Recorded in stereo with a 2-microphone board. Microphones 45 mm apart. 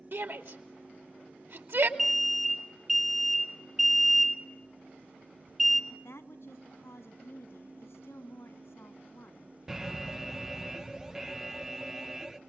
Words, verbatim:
Damn it! Damn it! That which is the cause of unity is still more itself one.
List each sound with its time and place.
0.1 s a shout: 65° right (ahead or behind), 2.5 m
2.0 s an alarm: 5° right (ahead or behind), 1.2 m
5.9 s a woman speaking: 80° left, 2.0 m
9.7 s an alarm: 15° right (ahead or behind), 0.9 m